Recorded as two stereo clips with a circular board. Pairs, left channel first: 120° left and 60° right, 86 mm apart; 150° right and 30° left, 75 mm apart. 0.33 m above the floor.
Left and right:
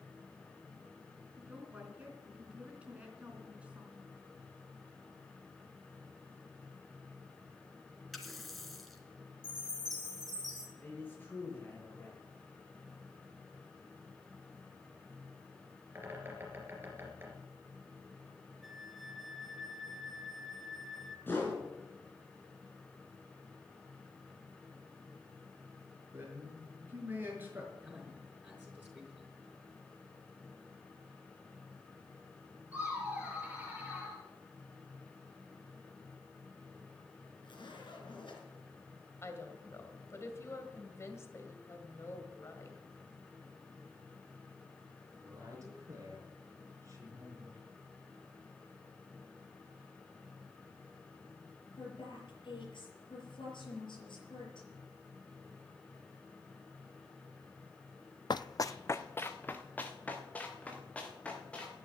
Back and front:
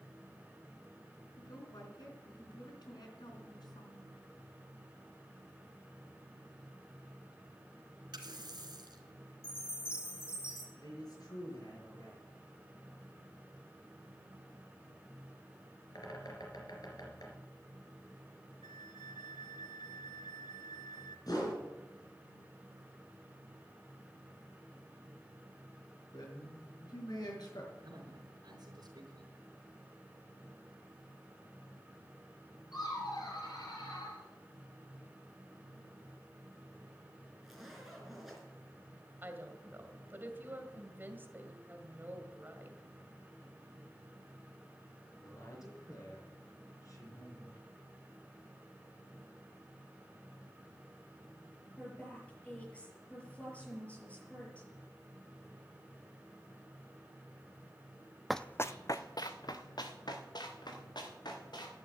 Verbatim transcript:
Don't like it, you can put a tomato or something. It is true that I am a rat. Then you may expect come, answered the speaker. I don't know, but if you are convinced that you have no right. Right there, she murmured. Her back aches, her flexor muscles hurt.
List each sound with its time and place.
1.4 s a woman speaking: 135° right, 4 m
8.1 s a running tap: 30° left, 2.5 m
9.4 s a chime: 100° right, 6 m
10.8 s a man speaking: 175° right, 7.5 m
15.9 s a bird: 125° right, 3.5 m
18.6 s a flute: 150° right, 0.5 m
21.3 s a whoosh: 175° right, 4.5 m
26.1 s a man speaking: 125° right, 6.5 m
27.8 s a man speaking: 15° left, 4 m
32.7 s laughter: 135° right, 5.5 m
37.4 s a zipper: 115° left, 3.5 m
39.2 s a woman speaking: 80° left, 2.0 m
45.2 s a woman speaking: 110° right, 5 m
51.8 s a woman speaking: 140° left, 6.5 m
58.3 s running footsteps: 120° left, 0.6 m; by 61.7 s 165° right, 5.5 m